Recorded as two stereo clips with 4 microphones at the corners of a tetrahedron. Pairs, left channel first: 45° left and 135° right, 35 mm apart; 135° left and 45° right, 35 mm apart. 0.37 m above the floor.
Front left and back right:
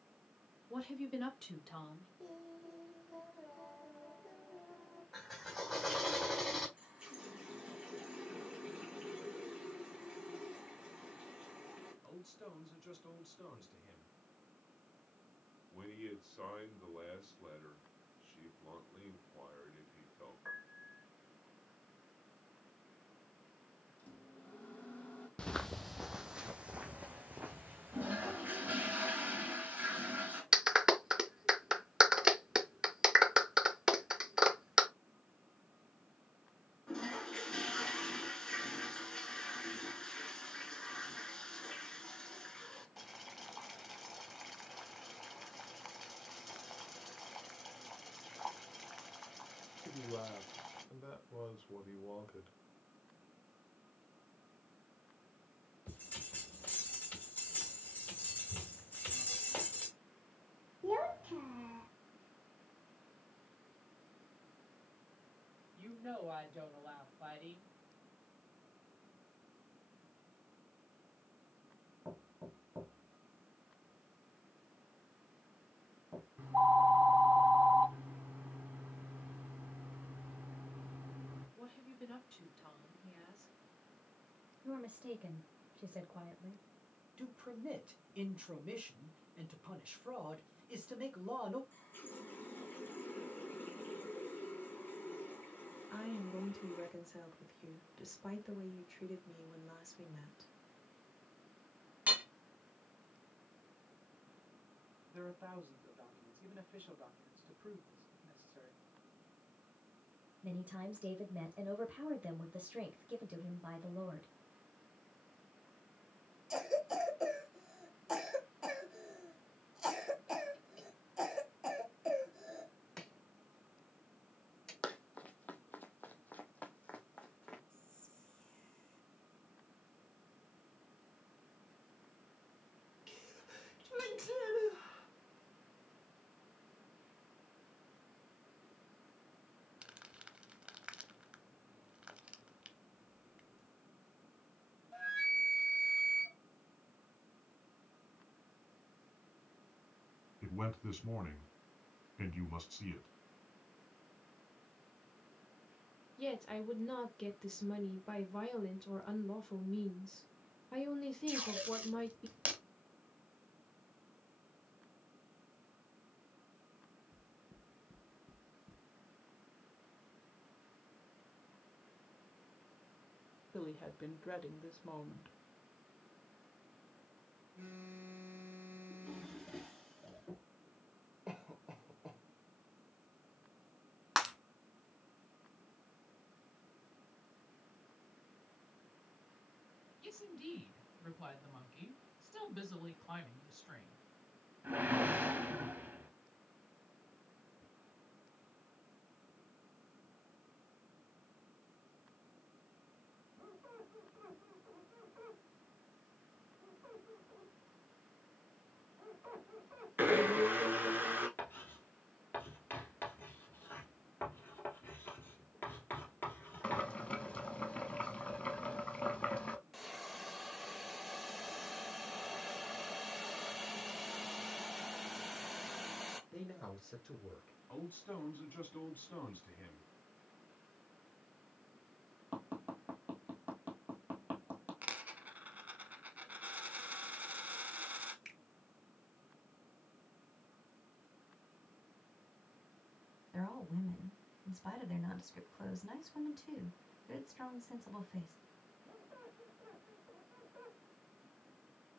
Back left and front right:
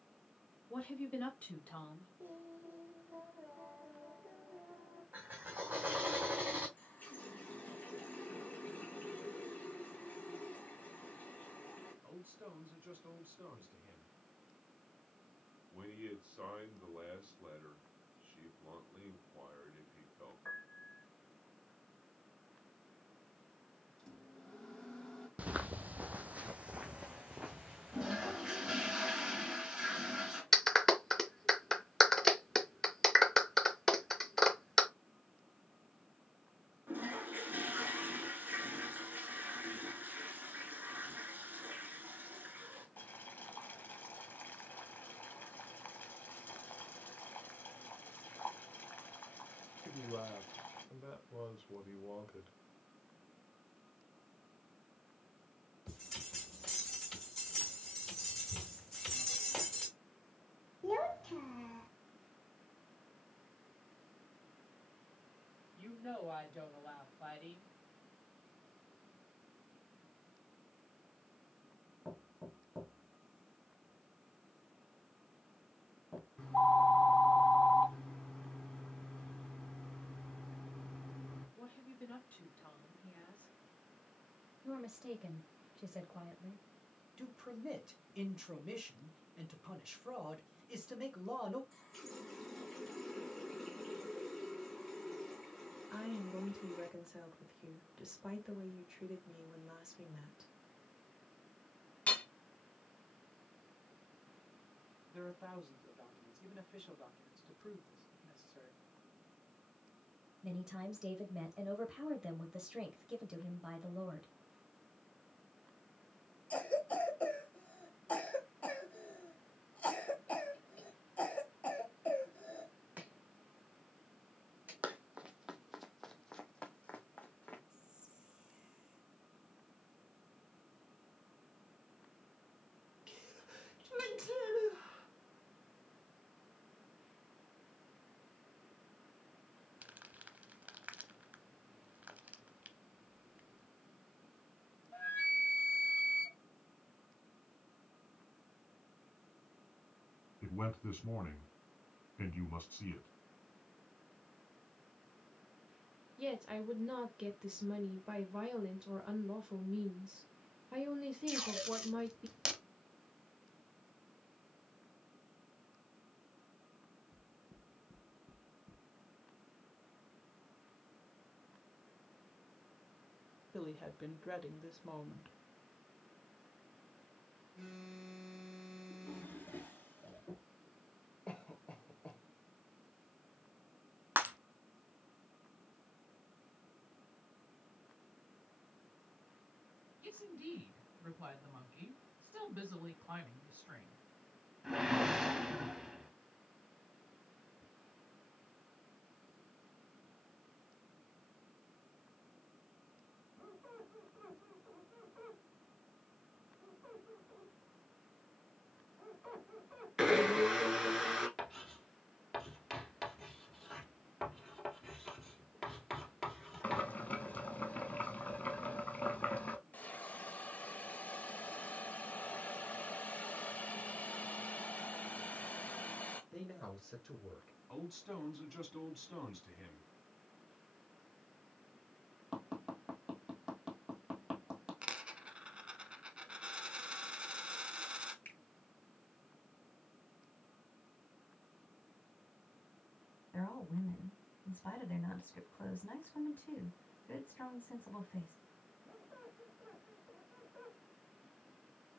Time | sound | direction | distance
0.7 | a woman speaking | 150° left | 1.2 m
2.2 | singing | 55° right | 2 m
5.1 | a drill | 45° right | 3 m
6.8 | a running tap | 165° left | 1.7 m
12.0 | a man speaking | 40° right | 2.5 m
15.7 | a man speaking | 65° right | 1.6 m
20.4 | a piano | 155° left | 1.1 m
24.0 | a microwave | 70° left | 1.8 m
25.4 | footsteps | 15° right | 0.5 m
27.9 | a toilet flushing | 110° right | 2 m
30.5 | a clap | 170° right | 0.7 m
36.9 | a toilet flushing | 25° right | 0.8 m
43.0 | boiling | 135° left | 0.7 m
49.9 | a man speaking | 20° left | 0.9 m
55.9 | a bell | 60° left | 2.5 m
60.8 | a child speaking | 150° right | 0.7 m
65.8 | a woman speaking | 170° right | 2 m
72.0 | knocking | 130° right | 2.5 m
76.4 | a phone ringing | 155° right | 1.7 m
81.6 | a woman speaking | 110° left | 1.8 m
84.6 | a woman speaking | 110° right | 1.4 m
87.2 | a man speaking | 105° right | 1.6 m
91.7 | a running tap | 50° left | 2 m
95.9 | a woman speaking | 40° right | 1.4 m
102.1 | hammering | straight behind | 1.1 m
105.1 | a man speaking | 110° right | 1.9 m
110.4 | a woman speaking | 110° right | 1.4 m
116.5 | a cough | 155° left | 1.3 m
123.0 | chopping | 25° right | 2.5 m
124.8 | running footsteps | 15° right | 0.8 m
127.7 | whispering | straight ahead | 1.0 m
133.1 | a sneeze | 65° right | 1.3 m
139.8 | crumpling | 80° right | 0.5 m
144.9 | a flute | 120° left | 2 m
150.4 | a man speaking | 135° left | 2.5 m
156.2 | a woman speaking | 15° right | 0.9 m
161.3 | tape being pulled | 105° right | 0.8 m
167.1 | knocking | 60° right | 1.3 m
173.5 | a woman speaking | 55° left | 1.0 m
177.6 | a phone buzzing | 130° right | 2 m
178.9 | a drawer | 120° left | 1.7 m
181.3 | a cough | 160° left | 1.1 m
184.2 | breaking glass | 55° right | 0.8 m
190.0 | a woman speaking | 40° right | 3 m
194.6 | a whoosh | 120° right | 0.8 m
197.6 | whispering | 40° left | 0.9 m
203.4 | a squeak | 125° right | 2.5 m
210.0 | a blender | 120° right | 1.1 m
211.4 | writing | 50° left | 2 m
216.6 | boiling | 95° left | 0.7 m
219.7 | a hiss | 135° left | 0.6 m
226.3 | a man speaking | 70° left | 1.2 m
227.7 | a man speaking | 40° left | 2.5 m
232.3 | tapping | 115° right | 1.8 m
234.8 | a dropped coin | 105° right | 0.7 m
238.2 | a finger snap | 140° left | 2.5 m
243.3 | a woman speaking | 140° left | 3 m
248.8 | a squeak | 125° right | 2.5 m